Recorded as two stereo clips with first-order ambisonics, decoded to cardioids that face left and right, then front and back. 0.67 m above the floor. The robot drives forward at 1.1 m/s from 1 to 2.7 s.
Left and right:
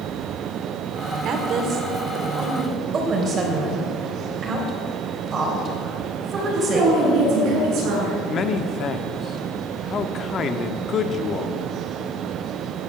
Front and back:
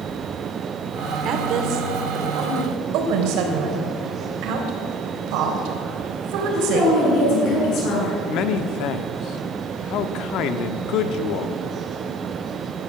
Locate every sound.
1.2 s a woman speaking: 135° right, 2 m; by 7.0 s 155° right, 3.5 m
6.5 s a woman speaking: 45° right, 7.5 m
8.3 s a man speaking: 30° left, 1.1 m